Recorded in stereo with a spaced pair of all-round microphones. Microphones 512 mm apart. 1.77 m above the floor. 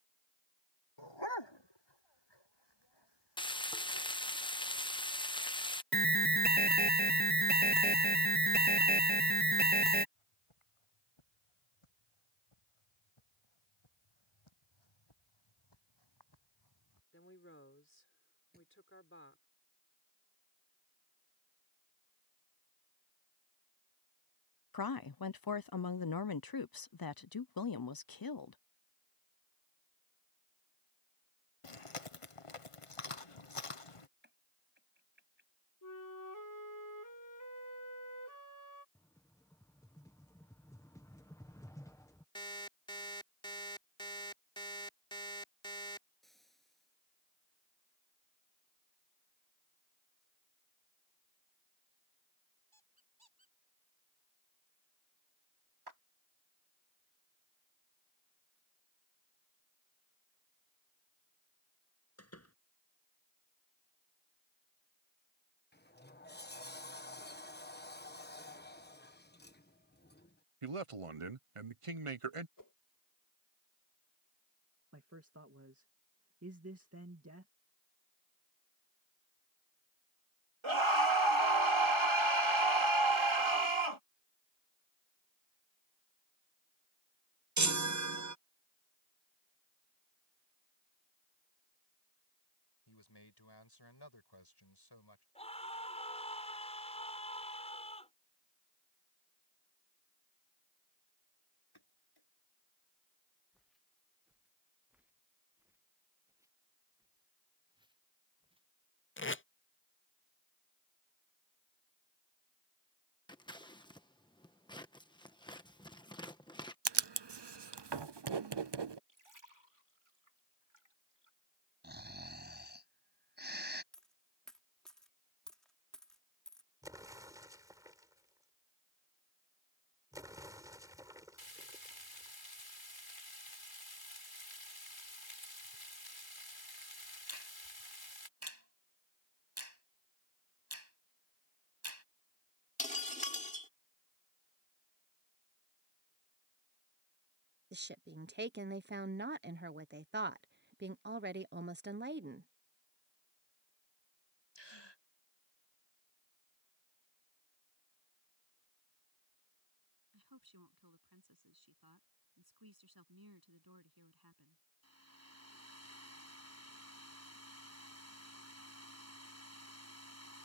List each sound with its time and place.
1.0 s a dog barking: 60° left (ahead or behind); by 4.1 s 50° left (ahead or behind)
3.4 s frying: 10° left (ahead or behind)
5.9 s an alarm: 20° right (ahead or behind)
10.2 s footsteps: 75° left (ahead or behind); by 17.0 s 40° left (ahead or behind)
17.1 s a woman speaking: 25° left (ahead or behind)
18.5 s a thud: 15° right (ahead or behind)
24.7 s a woman speaking: 45° left (ahead or behind)
31.6 s chewing: 85° left
34.2 s a crack: 20° right (ahead or behind)
35.8 s a flute: 35° left (ahead or behind)
39.0 s a rattle: 5° left (ahead or behind)
42.4 s an alarm clock: 10° left (ahead or behind)
46.2 s frying: centre (ahead or behind)
52.7 s a squeak: 45° right (ahead or behind)
55.9 s a clap: 50° right (ahead or behind)
62.2 s a door slam: 30° left (ahead or behind)
65.7 s a sliding door: 20° left (ahead or behind)
70.6 s a man speaking: 80° right
72.6 s a whoosh: 40° left (ahead or behind)
74.9 s a man speaking: 30° right (ahead or behind)
80.6 s a scream: 65° right (ahead or behind)
87.6 s a chime: 35° right (ahead or behind)
92.9 s a man speaking: 50° left (ahead or behind)
95.3 s a scream: 10° left (ahead or behind)
101.7 s a pop: 45° left (ahead or behind)
103.5 s footsteps: centre (ahead or behind); by 108.7 s 10° right (ahead or behind)
109.2 s tape being pulled: 25° left (ahead or behind)
113.3 s scissors: 10° left (ahead or behind)
116.8 s writing: 55° right (ahead or behind)
119.1 s a splash: 70° right (ahead or behind)
121.8 s snoring: 20° right (ahead or behind)
123.9 s a dropped coin: centre (ahead or behind)
126.8 s an explosion: 5° right (ahead or behind)
131.4 s frying: 70° left (ahead or behind)
137.3 s a finger snap: 25° right (ahead or behind)
142.8 s breaking glass: 15° left (ahead or behind)
147.7 s a woman speaking: 20° right (ahead or behind)
154.6 s a gasp: 55° left (ahead or behind)
160.1 s a woman speaking: 45° right (ahead or behind)
164.8 s a hair dryer: 30° right (ahead or behind)